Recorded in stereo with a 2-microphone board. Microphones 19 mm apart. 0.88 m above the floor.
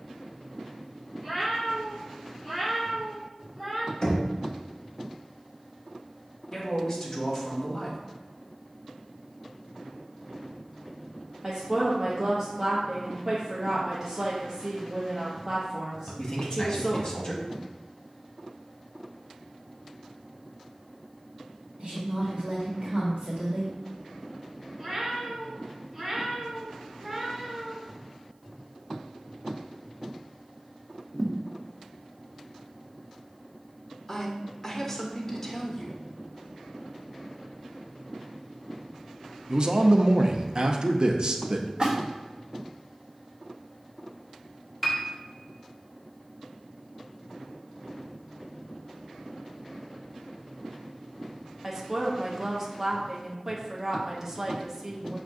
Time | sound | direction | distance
1.2 | a cat meowing | 5° right (ahead or behind) | 1.6 m
4.0 | knocking | 35° left (ahead or behind) | 1.3 m
6.5 | a man speaking | 25° left (ahead or behind) | 1.7 m
11.4 | a woman speaking | 15° right (ahead or behind) | 0.7 m
16.1 | a man speaking | 40° left (ahead or behind) | 1.2 m
21.8 | a woman speaking | 55° right (ahead or behind) | 1.4 m
24.8 | a cat meowing | 20° right (ahead or behind) | 1.8 m
31.1 | a thud | 5° left (ahead or behind) | 0.8 m
34.1 | a woman speaking | 10° left (ahead or behind) | 0.7 m
39.5 | a man speaking | 45° right (ahead or behind) | 0.5 m
41.8 | a splash | 30° right (ahead or behind) | 1.7 m
44.8 | a piano | 5° left (ahead or behind) | 0.8 m
51.6 | a woman speaking | 15° right (ahead or behind) | 0.8 m